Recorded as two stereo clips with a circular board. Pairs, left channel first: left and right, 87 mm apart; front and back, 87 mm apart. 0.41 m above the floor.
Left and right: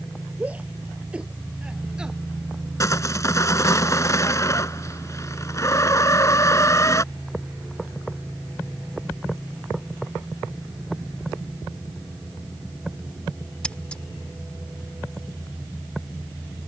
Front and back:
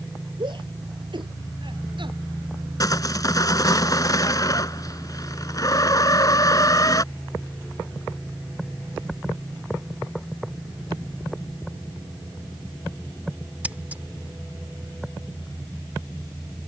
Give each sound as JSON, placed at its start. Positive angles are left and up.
{"t": 0.4, "sound": "a shout", "azimuth_deg": -165}
{"t": 2.8, "sound": "sawing", "azimuth_deg": 40}
{"t": 13.6, "sound": "scissors", "azimuth_deg": 145}